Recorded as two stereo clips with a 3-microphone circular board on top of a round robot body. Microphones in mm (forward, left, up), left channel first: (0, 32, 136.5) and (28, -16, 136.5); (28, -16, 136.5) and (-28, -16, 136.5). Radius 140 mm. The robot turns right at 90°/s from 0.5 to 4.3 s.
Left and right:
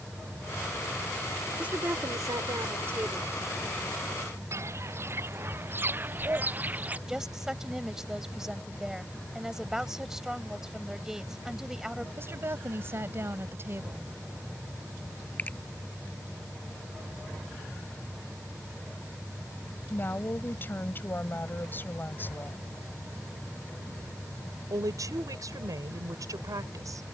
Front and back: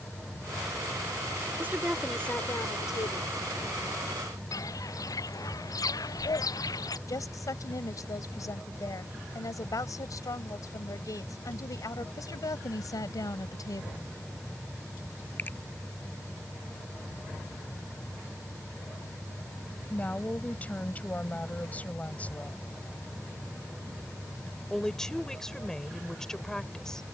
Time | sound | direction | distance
1.6 | a woman speaking | 130° right | ?
4.5 | footsteps | 20° right | ?
7.1 | a woman speaking | 20° left | ?
12.2 | a woman speaking | 10° right | ?
15.4 | a finger snap | 60° left | ?
19.9 | a woman speaking | 65° left | ?
24.7 | a woman speaking | 80° right | ?